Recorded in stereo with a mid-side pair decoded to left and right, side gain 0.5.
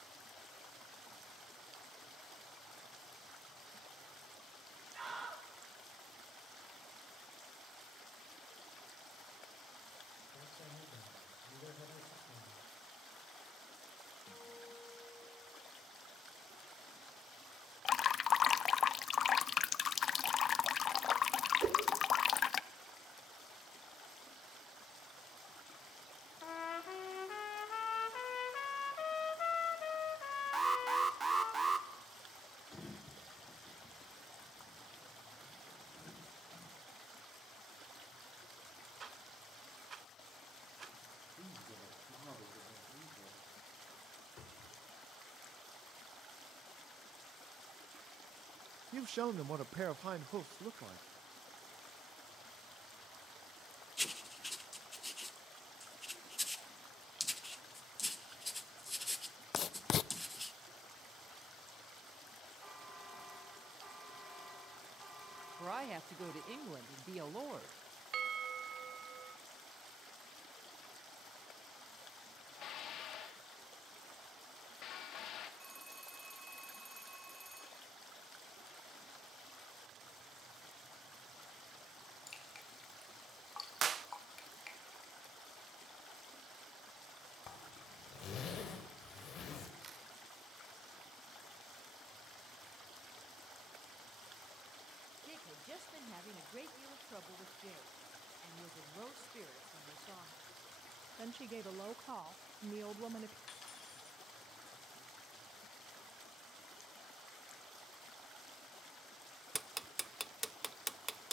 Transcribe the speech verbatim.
You've shown them what a pair of hind hoofs look like. For I have to go to England and be a lord. Just been having a great deal of trouble with Jerry, and was in low spirits when they saw him. Then she gave a low call, and the old woman appeared.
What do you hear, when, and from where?
4.9 s a scream: 30° right, 9 m
10.3 s a man speaking: 45° left, 6 m
14.3 s a guitar: 20° left, 5 m
17.9 s dripping: 50° left, 0.8 m
21.6 s a whoosh: 45° right, 4.5 m
26.4 s a trumpet: 50° left, 2.5 m
30.5 s an alarm: 25° right, 2 m
32.7 s a sliding door: 15° left, 1.7 m
39.0 s ticking: 40° right, 1.2 m
41.4 s a man speaking: 5° right, 4.5 m
44.4 s a cupboard door: 65° left, 4 m
48.9 s a man speaking: 60° right, 0.5 m
54.0 s writing: 10° left, 1.2 m
59.5 s writing: 55° left, 0.6 m
62.6 s a buzzer: 15° right, 8.5 m
65.6 s a woman speaking: 25° right, 1.2 m
68.1 s a bell: 50° right, 2.5 m
72.5 s dishes clattering: 65° left, 1.9 m
75.6 s a phone ringing: 10° right, 2.5 m
82.3 s dripping: 20° left, 3 m
83.8 s a clap: 45° right, 0.7 m
87.5 s a zipper: 60° left, 5.5 m
89.8 s a camera shutter: 40° right, 3.5 m
95.2 s a woman speaking: 15° right, 2.0 m
101.2 s a woman speaking: 30° right, 0.8 m
103.5 s cutlery clinking: 50° left, 4 m
109.5 s ticking: 10° right, 0.6 m